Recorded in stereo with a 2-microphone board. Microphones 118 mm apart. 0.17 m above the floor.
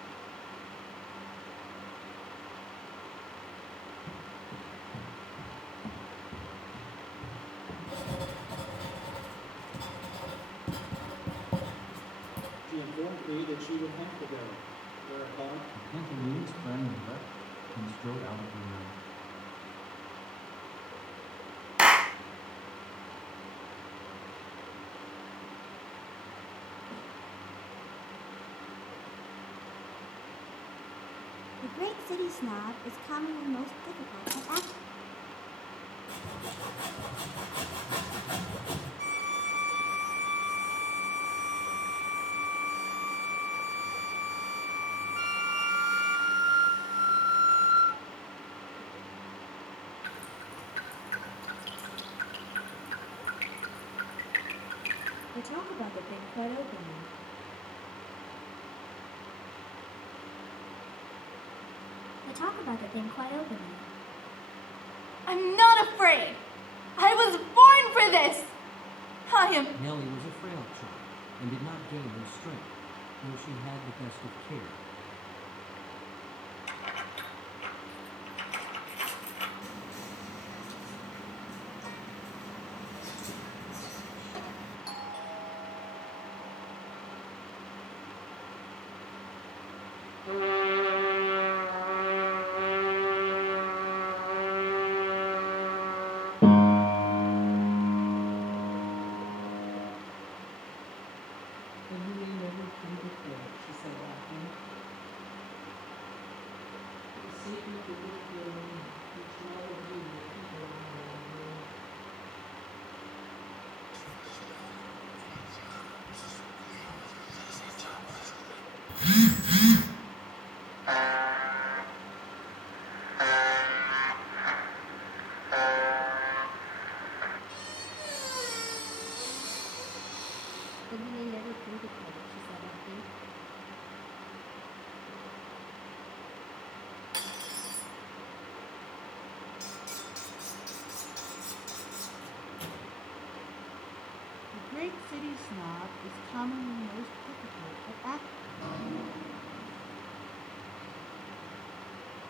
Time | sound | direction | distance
3.9 | footsteps | 25° left (ahead or behind) | 2.5 m
7.9 | writing | 50° left (ahead or behind) | 5.5 m
12.7 | a man speaking | 80° left | 9 m
15.7 | a man speaking | 25° left (ahead or behind) | 4.5 m
21.8 | a clap | 10° right (ahead or behind) | 0.9 m
26.9 | a snare drum | 10° left (ahead or behind) | 5.5 m
31.6 | a woman speaking | 25° left (ahead or behind) | 1.4 m
34.3 | a camera shutter | 15° left (ahead or behind) | 3 m
36.1 | sawing | 40° left (ahead or behind) | 4.5 m
39.0 | a violin | 75° left (ahead or behind) | 4 m
45.2 | a flute | 40° right (ahead or behind) | 1.4 m
50.0 | dripping | 65° left (ahead or behind) | 5 m
55.3 | a woman speaking | 60° left (ahead or behind) | 3 m
62.3 | a woman speaking | 40° left (ahead or behind) | 2.0 m
65.3 | a shout | 20° left (ahead or behind) | 1.2 m
69.8 | a man speaking | 15° left (ahead or behind) | 1.1 m
76.7 | keys jangling | 70° left (ahead or behind) | 2.5 m
79.6 | whispering | 25° left (ahead or behind) | 3.5 m
84.8 | a doorbell | 35° left (ahead or behind) | 8 m
90.3 | a trumpet | 50° left (ahead or behind) | 3.5 m
96.4 | a piano | 55° left (ahead or behind) | 2.5 m
101.9 | a woman speaking | 65° left (ahead or behind) | 4 m
107.2 | a woman speaking | 40° right (ahead or behind) | 7 m
113.9 | whispering | 5° left (ahead or behind) | 1.6 m
118.9 | a phone buzzing | 50° right (ahead or behind) | 2.5 m
120.9 | a buzzer | 30° right (ahead or behind) | 2 m
127.5 | a squeak | 40° left (ahead or behind) | 5.5 m
130.9 | a woman speaking | 40° right (ahead or behind) | 2 m
137.1 | cutlery clinking | 35° right (ahead or behind) | 1.9 m
139.6 | cutlery clinking | 25° left (ahead or behind) | 4 m
142.2 | a microwave | 55° left (ahead or behind) | 4 m
144.5 | a woman speaking | 10° right (ahead or behind) | 1.2 m
148.4 | dripping | 75° left (ahead or behind) | 5.5 m